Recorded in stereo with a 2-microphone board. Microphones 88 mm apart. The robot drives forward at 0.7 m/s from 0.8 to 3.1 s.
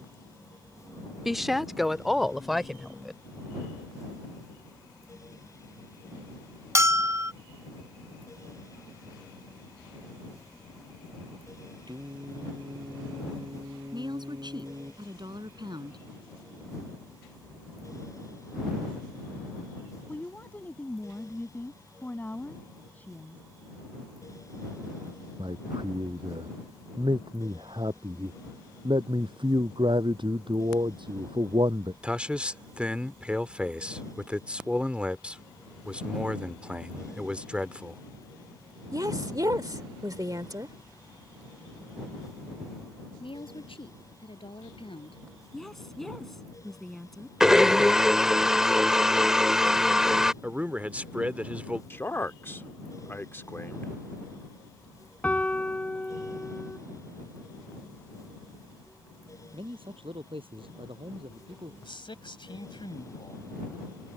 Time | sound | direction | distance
1.2 | a woman speaking | 5° right (ahead or behind) | ?
6.8 | a bell | 30° right (ahead or behind) | ?
11.9 | singing | 55° right (ahead or behind) | ?
13.9 | a woman speaking | 55° right (ahead or behind) | ?
20.1 | a woman speaking | 20° left (ahead or behind) | ?
25.4 | a man speaking | 65° right (ahead or behind) | ?
32.0 | a man speaking | 15° right (ahead or behind) | ?
38.9 | a woman speaking | 45° right (ahead or behind) | ?
43.2 | a woman speaking | 80° left | ?
45.5 | a woman speaking | 5° left (ahead or behind) | ?
47.4 | a blender | 5° right (ahead or behind) | ?
50.4 | a man speaking | 15° right (ahead or behind) | ?
51.9 | a man speaking | 25° left (ahead or behind) | ?
55.2 | a piano | 15° left (ahead or behind) | ?
59.5 | a man speaking | 85° right | ?
61.8 | a man speaking | 65° left (ahead or behind) | ?